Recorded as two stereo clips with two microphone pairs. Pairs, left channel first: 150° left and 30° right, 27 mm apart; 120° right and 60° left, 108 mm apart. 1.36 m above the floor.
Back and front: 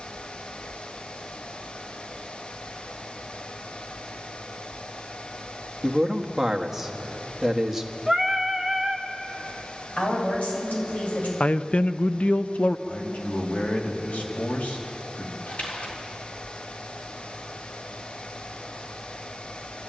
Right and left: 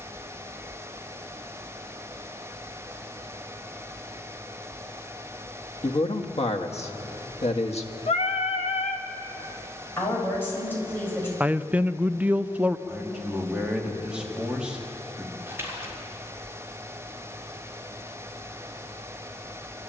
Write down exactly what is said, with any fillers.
You wrote on papyrus, that is... Our words seem to please the... I have been a good deal flirty. Aren't you aware that this force...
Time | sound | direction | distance
5.8 | a man speaking | 110° right | 1.7 m
8.1 | singing | 120° right | 1.7 m
10.0 | a woman speaking | 165° left | 8 m
11.4 | a man speaking | 130° left | 0.7 m
12.9 | a man speaking | 135° left | 3 m
15.5 | a splash | 125° left | 3.5 m